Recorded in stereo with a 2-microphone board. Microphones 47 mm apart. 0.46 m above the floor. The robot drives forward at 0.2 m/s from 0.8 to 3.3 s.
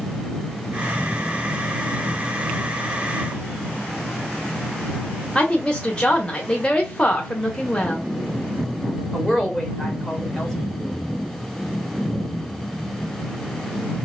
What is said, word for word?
I think Mister John Knightley very far from looking well. A whirlwind, I'd call it, Elspeth.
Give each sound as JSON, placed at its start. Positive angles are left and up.
{"t": 5.3, "sound": "a woman speaking", "side_deg": 20, "distance_m": 0.8}
{"t": 9.1, "sound": "a woman speaking", "side_deg": 10, "distance_m": 1.4}